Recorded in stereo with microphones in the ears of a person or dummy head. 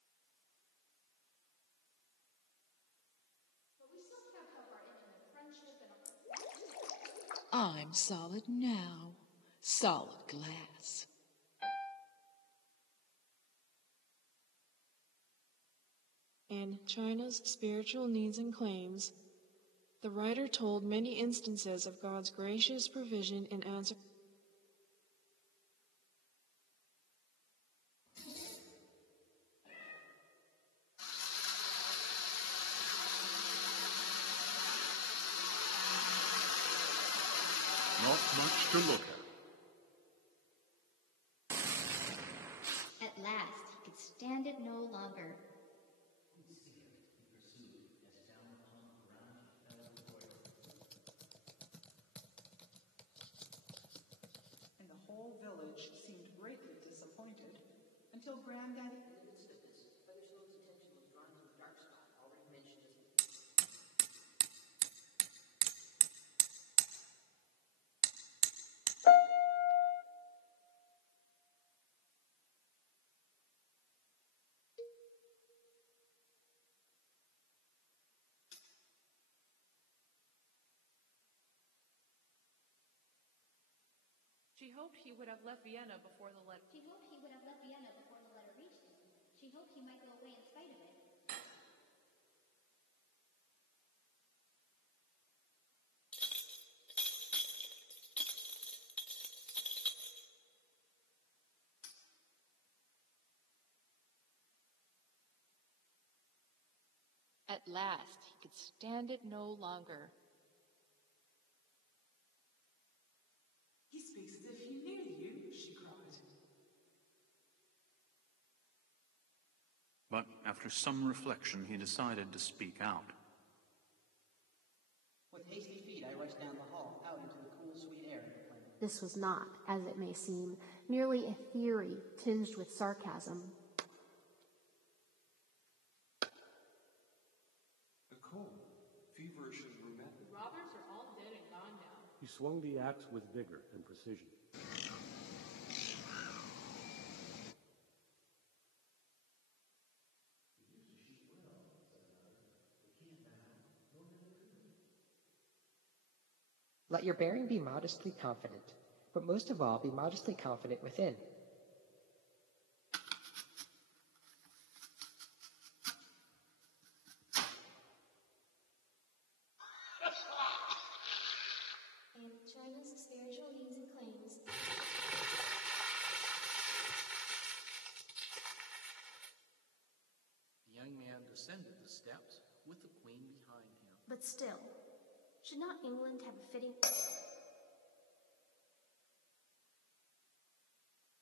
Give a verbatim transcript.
I'm solid now, solid glass. In China's Spiritual Needs and Claims, the writer told many instances of God's gracious provision in answer. Not much to look at. At last, he could stand it no longer. And the whole village seemed greatly disappointed until Granddaddy... She hoped he would have left Vienna before the letter. She hoped he would have left Vienna before the letter reached him. She hoped he might go away in spite of it. At last, he could stand it no longer. He speaks as if he knew you, she cried. But after some reflection, he decided to speak out. With hasty feet, I rushed down the hall, out into the cool, sweet air of the plain. This was not, as it may seem, merely a theory tinged with sarcasm. A cold, feverish and rheumatic. The robbers are all dead and gone now. He swung the axe with vigor and precision. Let your bearing be modestly confident, but most of all be modestly confident within. China's Spiritual Needs and Claims. The young man descended the steps with the queen behind him. But still, should not England have a fitting...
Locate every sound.
3.8 s a woman speaking: 70° left (ahead or behind), 5.5 m; by 6.0 s 35° left (ahead or behind), 4.5 m
6.0 s dripping: 50° left (ahead or behind), 1.3 m
7.5 s a woman speaking: 25° left (ahead or behind), 0.6 m
11.6 s a piano: 5° left (ahead or behind), 0.6 m
16.5 s a woman speaking: 30° right (ahead or behind), 0.6 m
28.1 s a zipper: 25° left (ahead or behind), 3 m
29.6 s a cat meowing: 40° left (ahead or behind), 3 m
31.0 s sawing: 85° left, 2 m
38.0 s a man speaking: 85° right, 0.5 m
41.5 s a gunshot: 15° right (ahead or behind), 0.9 m
43.0 s a woman speaking: 35° left (ahead or behind), 1.6 m
46.3 s a man speaking: 45° left (ahead or behind), 8.5 m
49.7 s typing on a keyboard: 10° left (ahead or behind), 1.2 m
54.8 s a woman speaking: 35° left (ahead or behind), 3.5 m
59.1 s a man speaking: 45° left (ahead or behind), 7.5 m
63.2 s hammering: 30° right (ahead or behind), 0.9 m
69.1 s a piano: 50° left (ahead or behind), 0.5 m
74.8 s a cowbell: 20° left (ahead or behind), 1.1 m
78.5 s a dropped coin: 35° left (ahead or behind), 4.5 m
84.6 s a woman speaking: 35° right (ahead or behind), 1.2 m
86.7 s a woman speaking: 40° left (ahead or behind), 3.5 m
91.3 s cutlery clinking: 50° right (ahead or behind), 2.5 m
96.1 s a clink: 5° left (ahead or behind), 2 m
101.8 s a dropped coin: 75° left (ahead or behind), 3.5 m
107.5 s a woman speaking: 30° right (ahead or behind), 0.6 m
113.9 s a woman speaking: 80° left, 5.5 m
120.1 s a man speaking: 45° right (ahead or behind), 0.7 m
125.3 s a man speaking: 30° right (ahead or behind), 4.5 m
128.8 s a woman speaking: 15° right (ahead or behind), 0.5 m
133.8 s chopping: 50° right (ahead or behind), 0.7 m
138.1 s a man speaking: 45° left (ahead or behind), 3 m
140.2 s a woman speaking: 20° left (ahead or behind), 4.5 m
142.2 s a man speaking: 70° right (ahead or behind), 0.6 m
144.5 s a bird: 60° left (ahead or behind), 0.6 m
150.6 s a man speaking: 40° left (ahead or behind), 8 m
156.9 s a man speaking: 40° right (ahead or behind), 0.6 m
162.9 s chopping: 75° right (ahead or behind), 1.1 m
169.6 s a cough: 30° left (ahead or behind), 1.6 m
172.1 s a woman speaking: 35° left (ahead or behind), 8 m
174.5 s crumpling: 5° right (ahead or behind), 0.9 m
180.7 s a man speaking: 85° right, 1.7 m
184.1 s a woman speaking: 75° left (ahead or behind), 1.8 m
186.8 s a bell: 85° left, 4 m